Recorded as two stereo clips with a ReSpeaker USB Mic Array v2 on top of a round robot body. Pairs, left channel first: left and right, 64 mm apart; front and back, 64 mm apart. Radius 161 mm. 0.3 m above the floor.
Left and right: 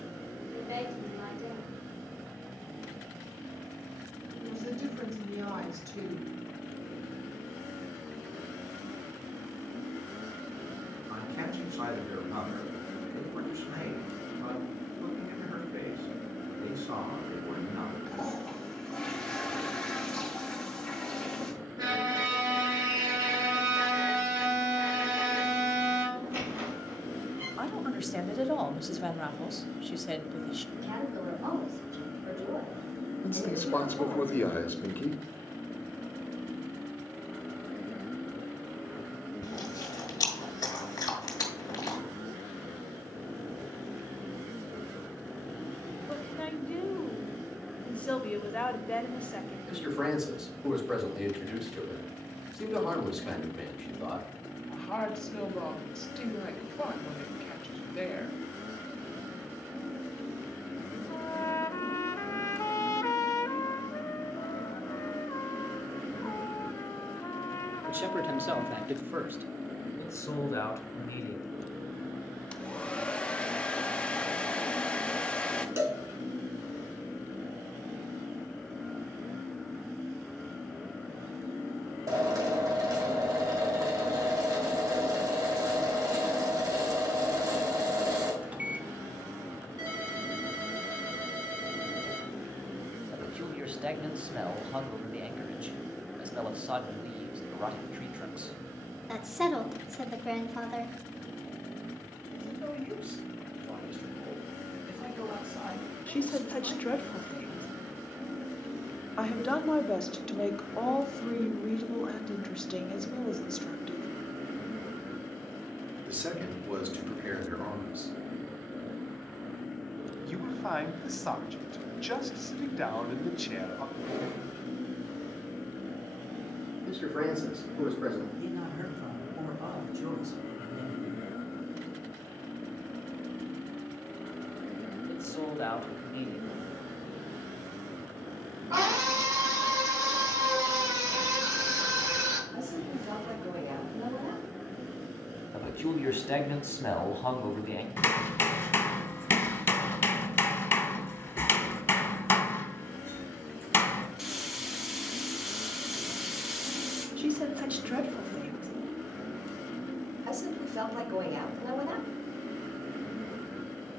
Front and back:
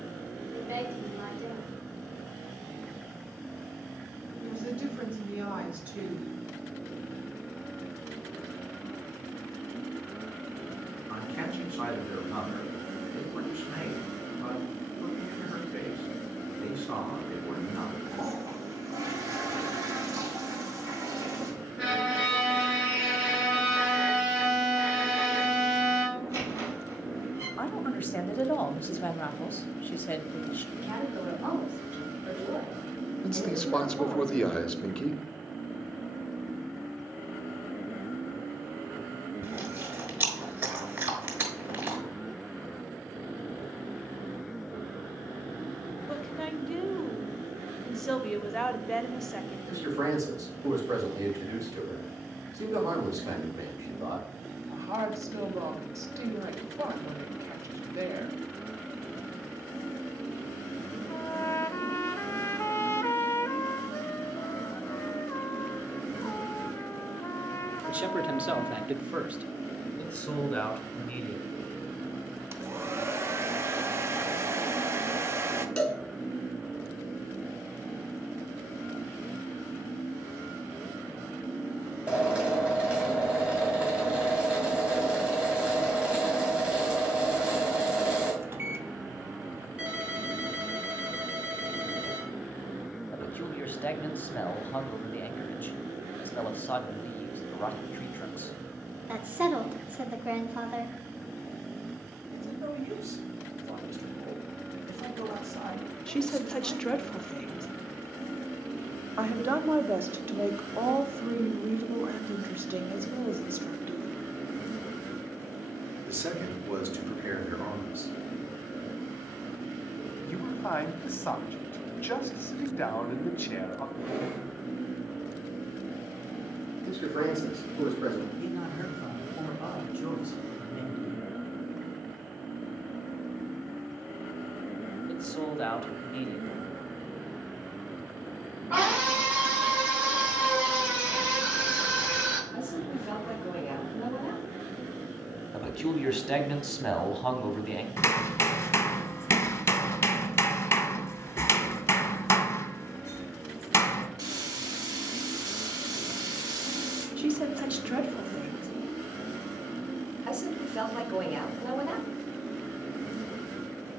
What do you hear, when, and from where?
0.5 s a woman speaking: 130° right, 4 m
4.4 s a woman speaking: 115° right, 3 m
11.1 s a man speaking: 105° right, 5 m
18.1 s a toilet flushing: 165° left, 2.5 m
21.8 s a violin: 95° right, 4 m
26.1 s a squeak: 145° right, 3 m
27.6 s a woman speaking: straight ahead, 0.9 m
30.8 s a woman speaking: 115° right, 3 m
33.2 s a man speaking: 65° left, 0.9 m
39.4 s chewing: 120° left, 1.2 m
46.1 s a woman speaking: 70° left, 1.2 m
49.7 s a man speaking: 170° right, 3 m
54.7 s a woman speaking: 170° left, 1.9 m
61.1 s a trumpet: 50° left, 0.5 m
67.9 s a man speaking: 125° right, 1.0 m
70.0 s a man speaking: 70° left, 1.5 m
72.5 s a hair dryer: 155° left, 0.9 m
75.8 s a cowbell: 70° right, 1.9 m
82.1 s a drill: 105° right, 3 m
88.4 s a microwave: 150° right, 0.9 m
89.8 s a ringtone: 105° right, 2.5 m
93.1 s a man speaking: 35° right, 0.9 m
99.1 s a woman speaking: 170° right, 1.4 m
102.3 s a man speaking: 155° right, 2.5 m
106.1 s a woman speaking: 65° left, 0.9 m
109.2 s a woman speaking: 160° left, 1.0 m
116.0 s a man speaking: 140° right, 1.7 m
120.3 s a man speaking: 5° left, 0.9 m
124.0 s a drawer: 110° right, 4 m
126.8 s a man speaking: 160° right, 2.5 m
128.4 s a man speaking: 115° right, 2.5 m
135.1 s a man speaking: 70° left, 1.1 m
138.7 s a scream: 110° right, 3 m
142.5 s a woman speaking: 110° right, 4.5 m
145.5 s a man speaking: 80° left, 1.8 m
148.0 s hammering: 40° left, 0.8 m
154.2 s frying: 175° right, 2.5 m
157.2 s a woman speaking: 135° right, 1.4 m
160.2 s a woman speaking: 105° right, 2.5 m